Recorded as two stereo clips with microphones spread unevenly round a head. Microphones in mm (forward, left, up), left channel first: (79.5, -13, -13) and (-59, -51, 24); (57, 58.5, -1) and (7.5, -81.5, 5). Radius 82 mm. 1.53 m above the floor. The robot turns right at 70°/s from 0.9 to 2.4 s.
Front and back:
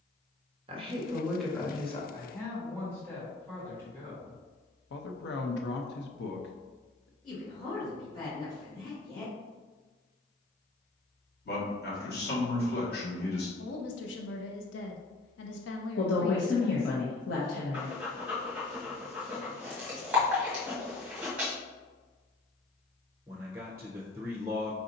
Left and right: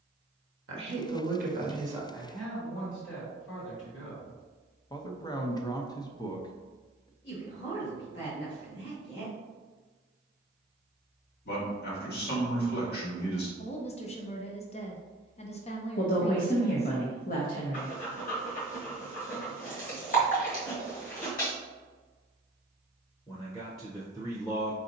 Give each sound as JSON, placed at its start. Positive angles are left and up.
{"t": 0.7, "sound": "a woman speaking", "azimuth_deg": -110, "distance_m": 1.5}
{"t": 2.1, "sound": "a man speaking", "azimuth_deg": 75, "distance_m": 1.6}
{"t": 4.9, "sound": "a man speaking", "azimuth_deg": 5, "distance_m": 0.8}
{"t": 7.2, "sound": "a man speaking", "azimuth_deg": 60, "distance_m": 1.9}
{"t": 11.4, "sound": "a man speaking", "azimuth_deg": 50, "distance_m": 1.9}
{"t": 13.6, "sound": "a woman speaking", "azimuth_deg": 25, "distance_m": 0.7}
{"t": 16.0, "sound": "a woman speaking", "azimuth_deg": 35, "distance_m": 0.8}
{"t": 17.7, "sound": "breathing", "azimuth_deg": 115, "distance_m": 1.3}
{"t": 23.3, "sound": "a man speaking", "azimuth_deg": 135, "distance_m": 0.6}